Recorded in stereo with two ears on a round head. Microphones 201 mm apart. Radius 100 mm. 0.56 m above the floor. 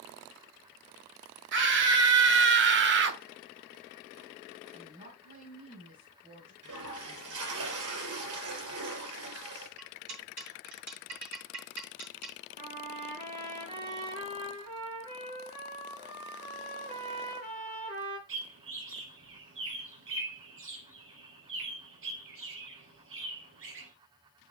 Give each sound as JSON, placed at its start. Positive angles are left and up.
{"t": 1.5, "sound": "a scream", "side_deg": -55, "distance_m": 2.0}
{"t": 4.7, "sound": "a woman speaking", "side_deg": -30, "distance_m": 5.5}
{"t": 6.6, "sound": "a toilet flushing", "side_deg": -75, "distance_m": 3.5}
{"t": 9.8, "sound": "cutlery clinking", "side_deg": -85, "distance_m": 4.0}
{"t": 12.6, "sound": "a trumpet", "side_deg": -35, "distance_m": 5.0}
{"t": 18.3, "sound": "a bird", "side_deg": -60, "distance_m": 3.5}